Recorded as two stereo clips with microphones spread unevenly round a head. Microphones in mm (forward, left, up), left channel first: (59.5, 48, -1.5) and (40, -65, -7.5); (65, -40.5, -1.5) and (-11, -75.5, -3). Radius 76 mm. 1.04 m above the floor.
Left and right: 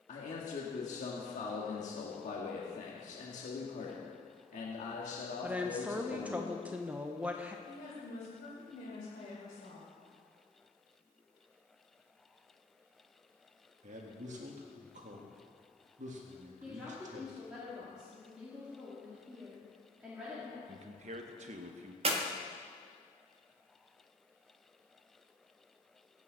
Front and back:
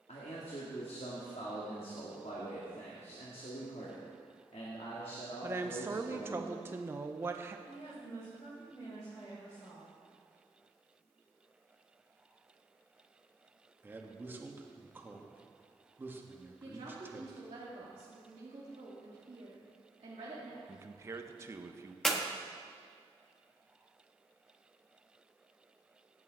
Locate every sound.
0.1 s a man speaking: 65° left, 1.7 m
5.4 s a woman speaking: 160° right, 0.7 m
7.7 s a woman speaking: 90° left, 4.5 m
13.8 s a man speaking: 90° right, 1.6 m
16.6 s a woman speaking: 175° left, 2 m
20.7 s a man speaking: 105° right, 0.9 m
22.1 s a clap: 65° right, 1.2 m